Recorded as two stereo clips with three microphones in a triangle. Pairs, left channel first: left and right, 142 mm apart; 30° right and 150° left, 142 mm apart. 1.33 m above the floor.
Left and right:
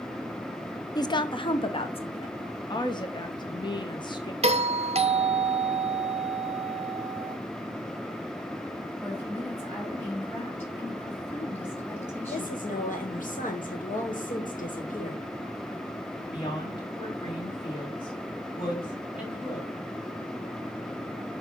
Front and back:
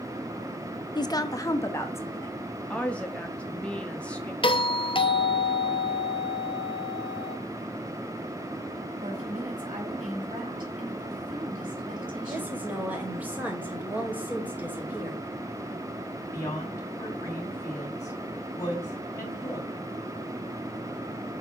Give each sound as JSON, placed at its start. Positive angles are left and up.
{"t": 0.9, "sound": "a woman speaking", "azimuth_deg": 25, "distance_m": 0.5}
{"t": 2.7, "sound": "a woman speaking", "azimuth_deg": 45, "distance_m": 0.6}
{"t": 4.4, "sound": "a doorbell", "azimuth_deg": -70, "distance_m": 0.6}
{"t": 9.0, "sound": "a woman speaking", "azimuth_deg": 165, "distance_m": 4.0}
{"t": 12.3, "sound": "a woman speaking", "azimuth_deg": 75, "distance_m": 1.8}
{"t": 16.3, "sound": "a woman speaking", "azimuth_deg": 35, "distance_m": 2.5}